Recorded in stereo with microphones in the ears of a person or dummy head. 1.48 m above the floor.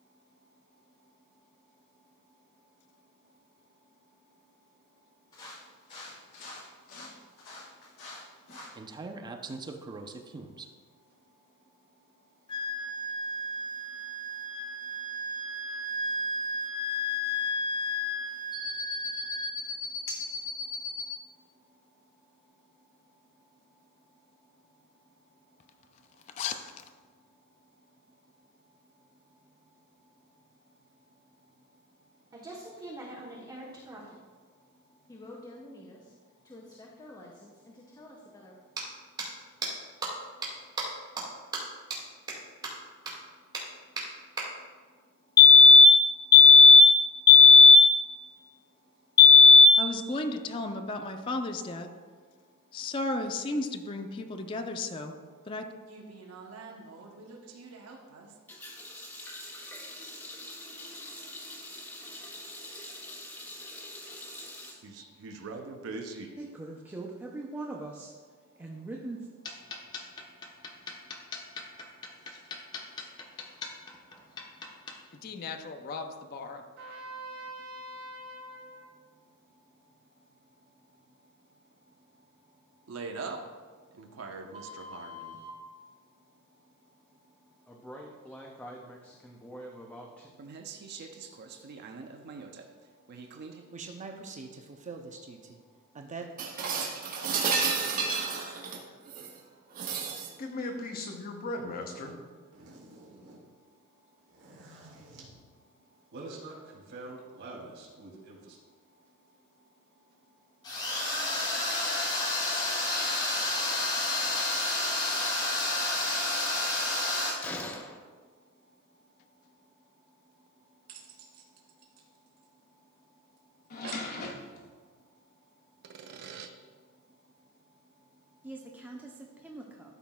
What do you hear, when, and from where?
5.3 s footsteps: 25° left (ahead or behind), 3 m; by 8.7 s 75° left (ahead or behind), 5 m
8.8 s a man speaking: 25° right (ahead or behind), 0.7 m
12.5 s a flute: 25° left (ahead or behind), 0.5 m
18.5 s an alarm clock: 55° right (ahead or behind), 2.5 m
20.1 s a clink: 20° left (ahead or behind), 0.7 m
25.6 s a zipper: 40° left (ahead or behind), 0.5 m
32.3 s a woman speaking: 15° right (ahead or behind), 1.1 m
35.1 s a woman speaking: 20° left (ahead or behind), 0.7 m
38.8 s a clap: 25° right (ahead or behind), 2.0 m
45.4 s a fire alarm: 20° left (ahead or behind), 1.1 m
49.8 s a woman speaking: 25° left (ahead or behind), 0.7 m
55.9 s a woman speaking: 75° right (ahead or behind), 1.0 m
58.5 s a running tap: 10° left (ahead or behind), 1.2 m
64.8 s a man speaking: 70° right (ahead or behind), 0.7 m
66.4 s a woman speaking: 10° right (ahead or behind), 0.7 m
69.5 s ticking: 25° left (ahead or behind), 1.1 m
75.1 s a woman speaking: 50° left (ahead or behind), 0.6 m
76.8 s a trumpet: 85° right, 3 m
82.9 s a woman speaking: 85° right, 1.0 m
84.5 s a flute: 45° right (ahead or behind), 2.5 m
87.7 s a man speaking: 10° left (ahead or behind), 0.6 m
90.4 s a man speaking: 50° right (ahead or behind), 0.7 m
93.7 s a man speaking: 35° right (ahead or behind), 0.7 m
96.4 s dishes clattering: 50° right (ahead or behind), 1.4 m
100.4 s a man speaking: 50° left (ahead or behind), 1.0 m
102.5 s a zipper: 70° right (ahead or behind), 2.5 m
106.1 s a man speaking: 75° right (ahead or behind), 3 m
110.6 s a drill: 25° left (ahead or behind), 3.5 m
117.4 s a gunshot: 10° left (ahead or behind), 0.7 m
120.9 s keys jangling: 55° right (ahead or behind), 1.7 m
123.7 s a drawer: 50° left (ahead or behind), 1.2 m
125.8 s sawing: 60° right (ahead or behind), 0.6 m
128.4 s a woman speaking: 5° right (ahead or behind), 0.7 m